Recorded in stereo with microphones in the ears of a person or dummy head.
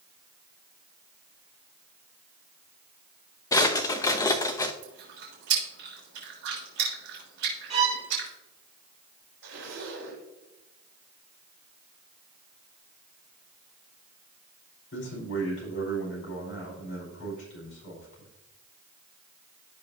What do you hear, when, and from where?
3.5 s a drawer: 15° left (ahead or behind), 0.6 m
4.8 s chewing: 75° right (ahead or behind), 3 m
7.7 s a violin: 35° right (ahead or behind), 1.5 m
9.4 s a zipper: 70° right (ahead or behind), 4 m
14.9 s a man speaking: 80° left, 4.5 m